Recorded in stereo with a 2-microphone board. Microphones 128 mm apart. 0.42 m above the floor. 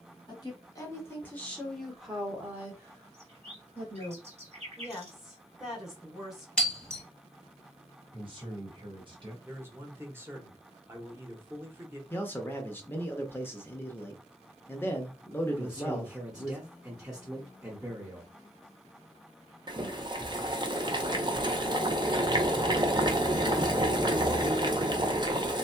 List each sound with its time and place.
0.3 s a woman speaking: 35° left (ahead or behind), 1.5 m; by 4.1 s 40° right (ahead or behind), 1.7 m
3.1 s a bird: 55° right (ahead or behind), 1.7 m
4.8 s a woman speaking: 5° right (ahead or behind), 1.8 m
6.6 s breaking glass: 5° left (ahead or behind), 1.5 m
8.1 s a man speaking: 40° right (ahead or behind), 1.5 m
9.5 s a man speaking: 20° right (ahead or behind), 1.0 m
12.1 s a man speaking: 15° left (ahead or behind), 0.8 m
15.6 s a man speaking: 10° right (ahead or behind), 1.1 m
19.7 s boiling: 35° right (ahead or behind), 0.7 m